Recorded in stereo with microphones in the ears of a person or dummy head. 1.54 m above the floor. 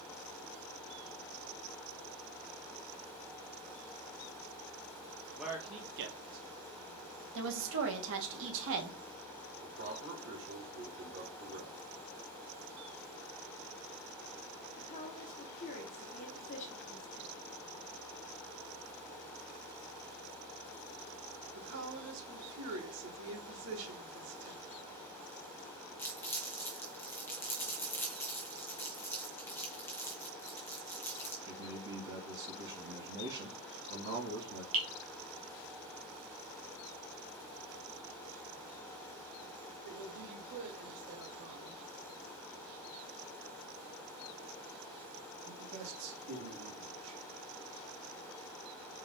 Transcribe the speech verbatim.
Where can you get it? There was a story attached to each head. Proper officials will conduct the rest. How is the periods of the Inquisition listed? The colonists were furious at the Inquisition listed. It may be that with sufficient imagination, a novelist might. In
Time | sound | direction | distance
5.4 | a man speaking | centre (ahead or behind) | 0.7 m
7.3 | a woman speaking | 70° right (ahead or behind) | 1.3 m
9.6 | a man speaking | 70° right (ahead or behind) | 1.8 m
14.8 | a woman speaking | 35° left (ahead or behind) | 1.2 m
21.6 | a woman speaking | 75° right (ahead or behind) | 1.7 m
26.0 | crumpling | 10° left (ahead or behind) | 0.6 m
31.5 | a man speaking | 65° right (ahead or behind) | 2.5 m
34.7 | dripping | 70° right (ahead or behind) | 1.4 m
39.8 | a woman speaking | 65° right (ahead or behind) | 0.9 m
45.4 | a man speaking | 85° right | 2 m